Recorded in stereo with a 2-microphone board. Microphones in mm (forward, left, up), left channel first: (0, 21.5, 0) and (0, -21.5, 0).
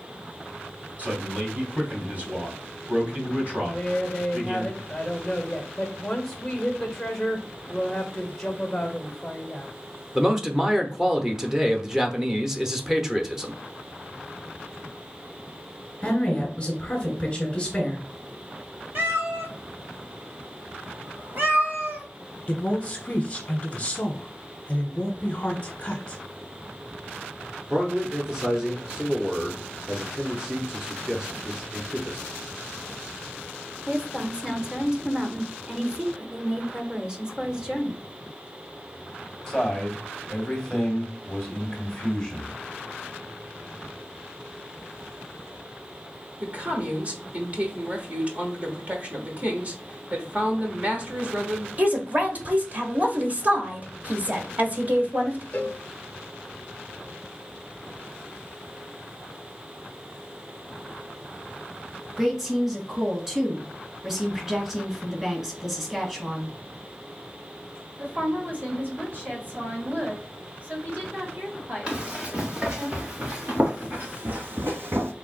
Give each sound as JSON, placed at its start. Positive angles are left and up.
{"t": 1.0, "sound": "a man speaking", "side_deg": -30, "distance_m": 2.0}
{"t": 3.7, "sound": "a woman speaking", "side_deg": 5, "distance_m": 1.5}
{"t": 10.2, "sound": "a man speaking", "side_deg": -10, "distance_m": 0.9}
{"t": 16.0, "sound": "a woman speaking", "side_deg": 20, "distance_m": 2.0}
{"t": 18.9, "sound": "a cat meowing", "side_deg": -50, "distance_m": 1.1}
{"t": 22.5, "sound": "a woman speaking", "side_deg": 20, "distance_m": 1.0}
{"t": 27.7, "sound": "a man speaking", "side_deg": -15, "distance_m": 0.9}
{"t": 33.9, "sound": "a woman speaking", "side_deg": -15, "distance_m": 1.2}
{"t": 39.5, "sound": "a man speaking", "side_deg": 10, "distance_m": 2.0}
{"t": 46.4, "sound": "a man speaking", "side_deg": -35, "distance_m": 1.3}
{"t": 51.8, "sound": "a woman speaking", "side_deg": -40, "distance_m": 1.2}
{"t": 55.5, "sound": "a cowbell", "side_deg": 40, "distance_m": 0.7}
{"t": 62.2, "sound": "a woman speaking", "side_deg": -10, "distance_m": 3.5}
{"t": 68.0, "sound": "a woman speaking", "side_deg": -45, "distance_m": 2.5}
{"t": 71.9, "sound": "running footsteps", "side_deg": -20, "distance_m": 2.5}